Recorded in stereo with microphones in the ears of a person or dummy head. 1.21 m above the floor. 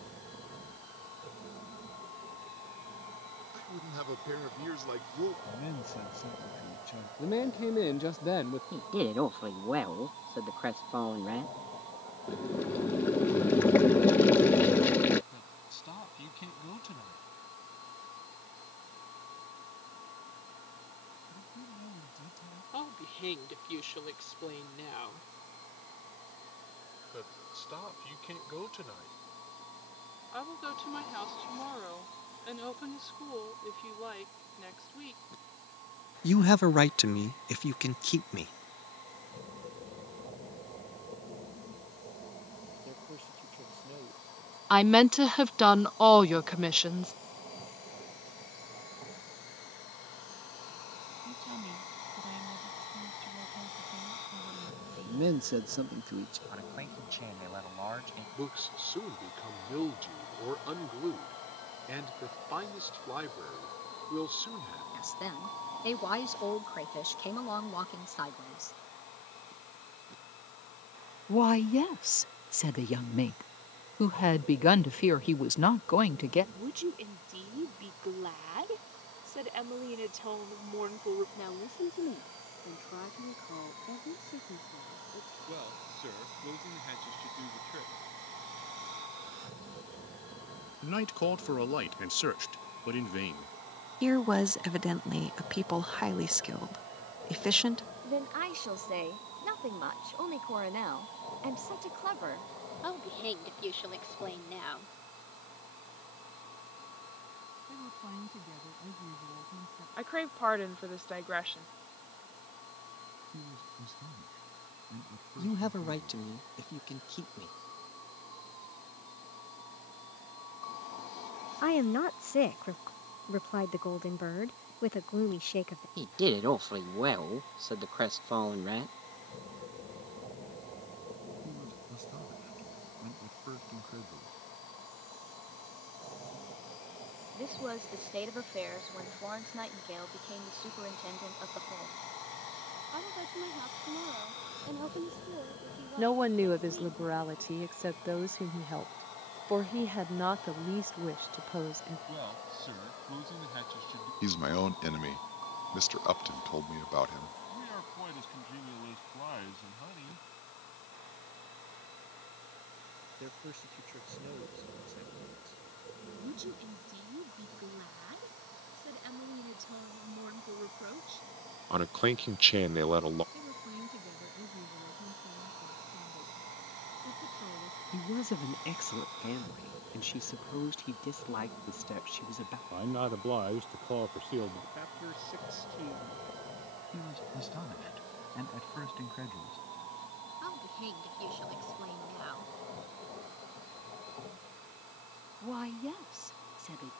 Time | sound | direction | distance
3.5 | a man speaking | 85° right | ?
5.5 | a man speaking | 45° left (ahead or behind) | ?
7.2 | a man speaking | 20° left (ahead or behind) | ?
8.7 | a man speaking | 5° right (ahead or behind) | ?
12.3 | boiling | 15° left (ahead or behind) | ?
15.3 | a man speaking | 35° left (ahead or behind) | ?
21.3 | a man speaking | 60° left (ahead or behind) | ?
22.7 | a woman speaking | 45° left (ahead or behind) | ?
27.1 | a man speaking | 5° left (ahead or behind) | ?
30.3 | a woman speaking | 5° left (ahead or behind) | ?
36.2 | a man speaking | 65° left (ahead or behind) | ?
42.9 | a man speaking | 35° right (ahead or behind) | ?
44.7 | a woman speaking | centre (ahead or behind) | ?
51.2 | a woman speaking | 30° right (ahead or behind) | ?
55.1 | a man speaking | 75° right (ahead or behind) | ?
56.5 | a man speaking | 15° right (ahead or behind) | ?
58.4 | a man speaking | 5° right (ahead or behind) | ?
64.9 | a woman speaking | 25° left (ahead or behind) | ?
71.3 | a woman speaking | 35° left (ahead or behind) | ?
76.5 | a woman speaking | 45° right (ahead or behind) | ?
81.3 | a woman speaking | 80° left | ?
85.5 | a man speaking | 50° right (ahead or behind) | ?
90.8 | a man speaking | 75° left (ahead or behind) | ?
94.0 | a woman speaking | 5° left (ahead or behind) | ?
98.0 | a woman speaking | 50° right (ahead or behind) | ?
102.8 | a woman speaking | 15° left (ahead or behind) | ?
107.7 | a woman speaking | 20° right (ahead or behind) | ?
110.0 | a woman speaking | 5° right (ahead or behind) | ?
113.3 | a man speaking | 65° right (ahead or behind) | ?
115.4 | a man speaking | 30° left (ahead or behind) | ?
121.6 | a woman speaking | 45° left (ahead or behind) | ?
126.0 | a man speaking | 20° right (ahead or behind) | ?
131.4 | a man speaking | 50° right (ahead or behind) | ?
137.3 | a woman speaking | 10° right (ahead or behind) | ?
142.9 | a woman speaking | 35° right (ahead or behind) | ?
146.0 | a woman speaking | 5° right (ahead or behind) | ?
152.1 | a man speaking | 20° right (ahead or behind) | ?
154.2 | a man speaking | 60° left (ahead or behind) | ?
157.5 | a man speaking | 40° left (ahead or behind) | ?
163.2 | a man speaking | 55° right (ahead or behind) | ?
166.2 | a woman speaking | 85° right | ?
171.7 | a man speaking | 25° right (ahead or behind) | ?
173.3 | a woman speaking | 50° right (ahead or behind) | ?
177.9 | a woman speaking | 45° left (ahead or behind) | ?
182.7 | a man speaking | 40° right (ahead or behind) | ?
184.8 | a man speaking | 50° right (ahead or behind) | ?
186.9 | a man speaking | 5° right (ahead or behind) | ?
190.4 | a woman speaking | 85° right | ?
195.4 | a woman speaking | 5° right (ahead or behind) | ?